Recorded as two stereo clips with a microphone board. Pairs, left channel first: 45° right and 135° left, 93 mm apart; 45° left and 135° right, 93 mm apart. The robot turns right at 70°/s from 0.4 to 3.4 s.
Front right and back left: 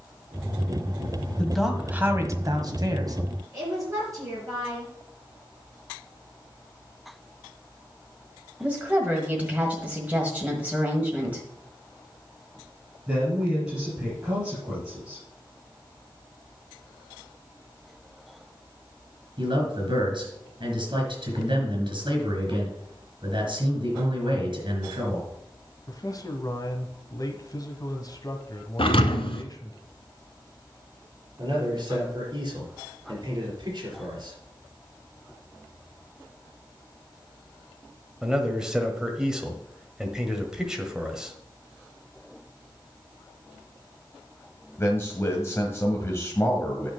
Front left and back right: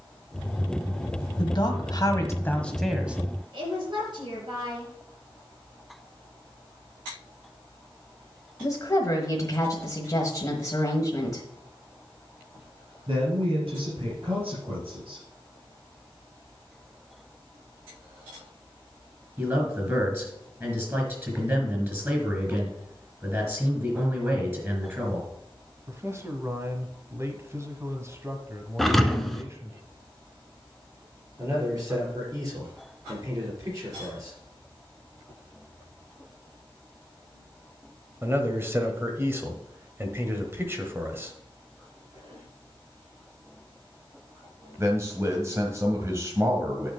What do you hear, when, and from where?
1.4 s a man speaking: 30° left, 1.5 m; by 3.2 s 155° left, 1.5 m
3.5 s a woman speaking: 175° right, 6 m
8.6 s a woman speaking: 75° left, 1.4 m
13.1 s a man speaking: 150° right, 5 m
19.4 s a man speaking: 165° left, 4 m
25.9 s a man speaking: 80° right, 1.6 m
28.8 s a thud: 40° right, 1.0 m
31.4 s a man speaking: 175° left, 4.5 m
38.2 s a man speaking: 155° right, 1.4 m
44.8 s a man speaking: 95° right, 1.5 m